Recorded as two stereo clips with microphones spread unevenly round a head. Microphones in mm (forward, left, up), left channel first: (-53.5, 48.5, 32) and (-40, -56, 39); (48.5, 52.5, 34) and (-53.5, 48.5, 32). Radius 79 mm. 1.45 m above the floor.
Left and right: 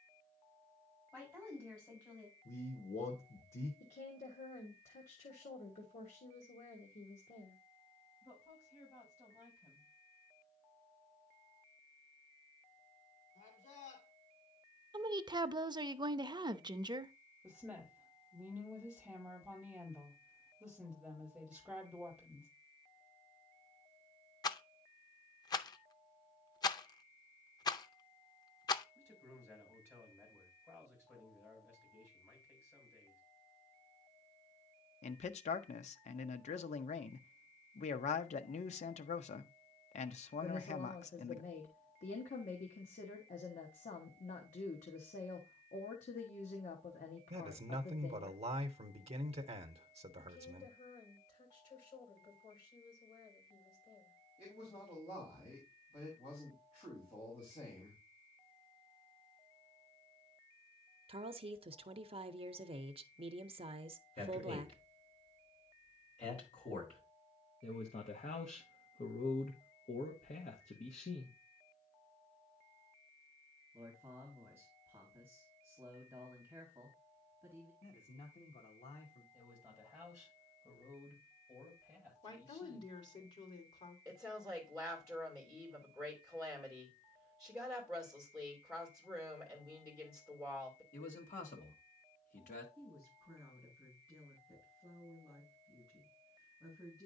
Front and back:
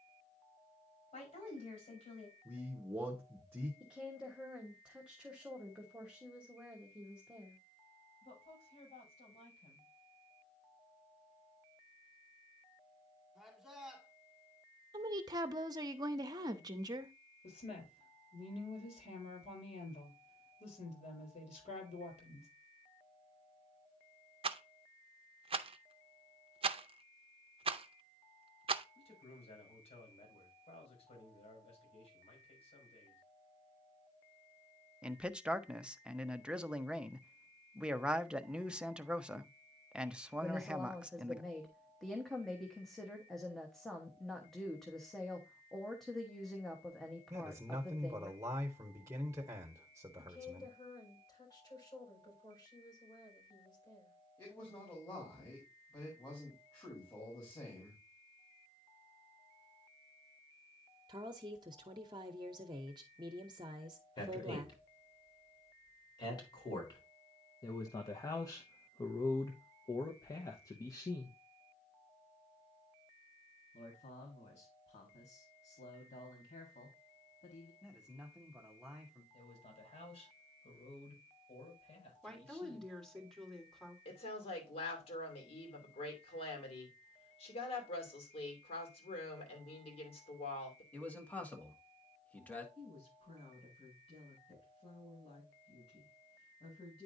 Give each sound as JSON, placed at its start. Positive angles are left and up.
{"t": 1.1, "sound": "a woman speaking", "azimuth_deg": 20, "distance_m": 4.5}
{"t": 2.5, "sound": "a man speaking", "azimuth_deg": 110, "distance_m": 1.3}
{"t": 3.8, "sound": "a woman speaking", "azimuth_deg": 100, "distance_m": 1.4}
{"t": 8.2, "sound": "a woman speaking", "azimuth_deg": 20, "distance_m": 6.0}
{"t": 13.3, "sound": "a man speaking", "azimuth_deg": 95, "distance_m": 2.0}
{"t": 14.9, "sound": "a woman speaking", "azimuth_deg": -130, "distance_m": 0.6}
{"t": 17.4, "sound": "a woman speaking", "azimuth_deg": 5, "distance_m": 3.5}
{"t": 24.4, "sound": "a rattle", "azimuth_deg": 150, "distance_m": 0.5}
{"t": 28.9, "sound": "a man speaking", "azimuth_deg": 25, "distance_m": 5.5}
{"t": 35.0, "sound": "a man speaking", "azimuth_deg": 100, "distance_m": 0.7}
{"t": 40.4, "sound": "a woman speaking", "azimuth_deg": 90, "distance_m": 1.1}
{"t": 47.3, "sound": "a man speaking", "azimuth_deg": -105, "distance_m": 0.7}
{"t": 50.2, "sound": "a woman speaking", "azimuth_deg": 50, "distance_m": 5.0}
{"t": 54.4, "sound": "a man speaking", "azimuth_deg": 55, "distance_m": 3.5}
{"t": 61.1, "sound": "a woman speaking", "azimuth_deg": -120, "distance_m": 0.6}
{"t": 64.2, "sound": "a man speaking", "azimuth_deg": 50, "distance_m": 4.0}
{"t": 67.6, "sound": "a man speaking", "azimuth_deg": 55, "distance_m": 0.9}
{"t": 73.7, "sound": "a man speaking", "azimuth_deg": -10, "distance_m": 1.4}
{"t": 77.8, "sound": "a man speaking", "azimuth_deg": 100, "distance_m": 1.3}
{"t": 79.3, "sound": "a man speaking", "azimuth_deg": 20, "distance_m": 5.0}
{"t": 82.2, "sound": "a woman speaking", "azimuth_deg": 90, "distance_m": 3.0}
{"t": 84.0, "sound": "a woman speaking", "azimuth_deg": 25, "distance_m": 3.0}
{"t": 90.9, "sound": "a man speaking", "azimuth_deg": 80, "distance_m": 1.6}
{"t": 92.8, "sound": "a woman speaking", "azimuth_deg": 30, "distance_m": 7.0}